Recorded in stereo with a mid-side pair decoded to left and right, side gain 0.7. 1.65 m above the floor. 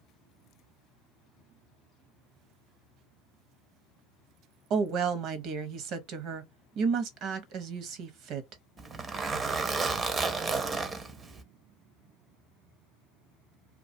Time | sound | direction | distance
4.7 | a woman speaking | 55° right | 0.7 m
8.8 | a zipper | 25° right | 0.5 m